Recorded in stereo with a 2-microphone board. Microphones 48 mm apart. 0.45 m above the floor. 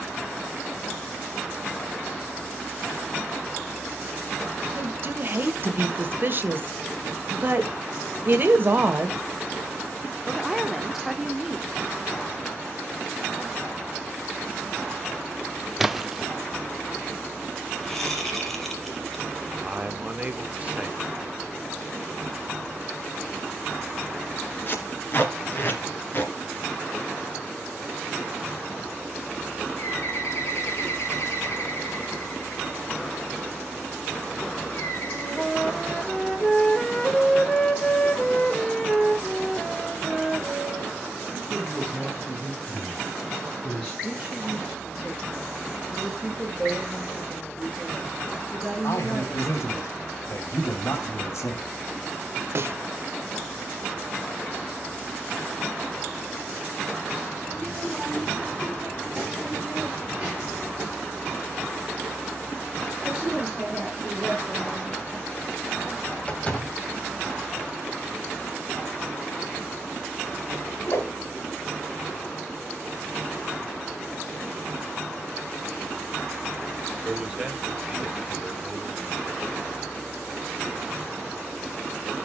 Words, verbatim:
I do hate to be suspicious, but it is odd. Go to Ireland. How do you meet? I'm unable to say. I'll represent it, but you will not be enslaved. I shouldn't say that. You work alone. Where was that defeated for their noble ambition?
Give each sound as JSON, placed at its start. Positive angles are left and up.
{"t": 4.8, "sound": "a woman speaking", "side_deg": -40, "distance_m": 1.5}
{"t": 10.2, "sound": "a woman speaking", "side_deg": -5, "distance_m": 0.7}
{"t": 15.8, "sound": "a splash", "side_deg": -5, "distance_m": 0.5}
{"t": 17.8, "sound": "a whoosh", "side_deg": 5, "distance_m": 4.0}
{"t": 19.6, "sound": "a man speaking", "side_deg": -30, "distance_m": 1.0}
{"t": 24.7, "sound": "tape being pulled", "side_deg": 45, "distance_m": 2.5}
{"t": 29.8, "sound": "a bird", "side_deg": 60, "distance_m": 3.0}
{"t": 35.1, "sound": "a flute", "side_deg": 10, "distance_m": 1.4}
{"t": 41.3, "sound": "a man speaking", "side_deg": 0, "distance_m": 7.0}
{"t": 44.0, "sound": "a woman speaking", "side_deg": -5, "distance_m": 7.0}
{"t": 48.8, "sound": "a man speaking", "side_deg": 65, "distance_m": 3.0}
{"t": 52.5, "sound": "a snare drum", "side_deg": -50, "distance_m": 0.5}
{"t": 57.5, "sound": "a child speaking", "side_deg": -10, "distance_m": 7.0}
{"t": 63.0, "sound": "a woman speaking", "side_deg": -10, "distance_m": 8.0}
{"t": 66.3, "sound": "a door slam", "side_deg": 25, "distance_m": 2.0}
{"t": 70.8, "sound": "a whoosh", "side_deg": 55, "distance_m": 1.8}
{"t": 77.0, "sound": "a man speaking", "side_deg": -15, "distance_m": 2.5}